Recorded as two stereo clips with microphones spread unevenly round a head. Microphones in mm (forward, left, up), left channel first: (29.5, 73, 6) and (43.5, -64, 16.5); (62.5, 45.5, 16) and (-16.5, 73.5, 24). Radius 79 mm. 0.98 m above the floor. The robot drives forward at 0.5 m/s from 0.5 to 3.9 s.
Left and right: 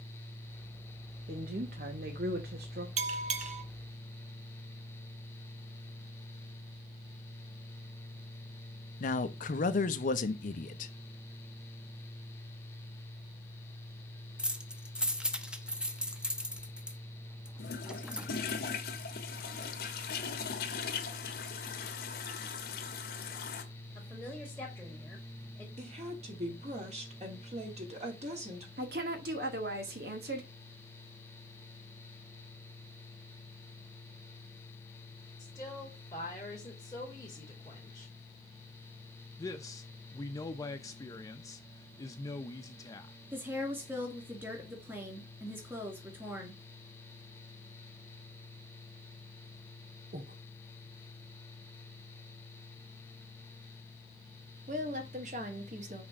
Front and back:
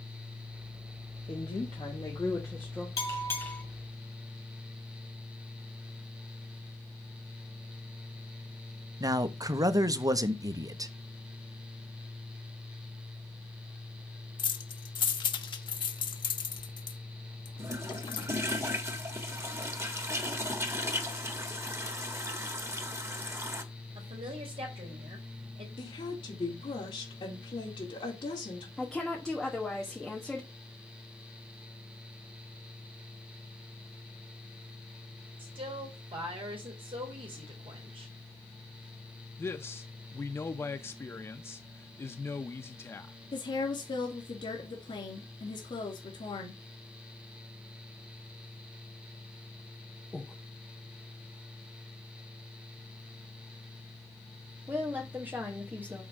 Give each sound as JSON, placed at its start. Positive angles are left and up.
{"t": 1.3, "sound": "a woman speaking", "azimuth_deg": -60, "distance_m": 1.3}
{"t": 3.0, "sound": "a bell", "azimuth_deg": -80, "distance_m": 0.9}
{"t": 9.0, "sound": "a man speaking", "azimuth_deg": 115, "distance_m": 0.8}
{"t": 14.4, "sound": "keys jangling", "azimuth_deg": 0, "distance_m": 0.8}
{"t": 17.6, "sound": "a toilet flushing", "azimuth_deg": 105, "distance_m": 1.2}
{"t": 23.9, "sound": "a woman speaking", "azimuth_deg": -175, "distance_m": 2.5}
{"t": 25.8, "sound": "a woman speaking", "azimuth_deg": -50, "distance_m": 2.5}
{"t": 28.8, "sound": "a woman speaking", "azimuth_deg": -105, "distance_m": 1.7}
{"t": 35.4, "sound": "a woman speaking", "azimuth_deg": 165, "distance_m": 2.0}
{"t": 39.4, "sound": "a man speaking", "azimuth_deg": 35, "distance_m": 0.7}
{"t": 43.3, "sound": "a woman speaking", "azimuth_deg": -10, "distance_m": 2.5}
{"t": 50.1, "sound": "breathing", "azimuth_deg": -95, "distance_m": 1.1}
{"t": 54.7, "sound": "a woman speaking", "azimuth_deg": -125, "distance_m": 1.3}